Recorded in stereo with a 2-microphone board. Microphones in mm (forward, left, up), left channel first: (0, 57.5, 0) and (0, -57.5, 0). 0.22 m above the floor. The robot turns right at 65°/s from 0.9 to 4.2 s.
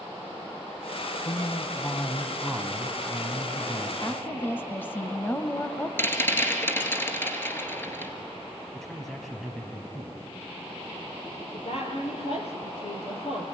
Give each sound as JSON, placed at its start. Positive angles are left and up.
{"t": 1.2, "sound": "a man speaking", "azimuth_deg": 120, "distance_m": 1.4}
{"t": 4.0, "sound": "a woman speaking", "side_deg": 15, "distance_m": 1.0}
{"t": 6.0, "sound": "a rattle", "side_deg": 20, "distance_m": 2.0}
{"t": 8.7, "sound": "a man speaking", "side_deg": 0, "distance_m": 4.5}
{"t": 11.5, "sound": "a woman speaking", "side_deg": 65, "distance_m": 5.0}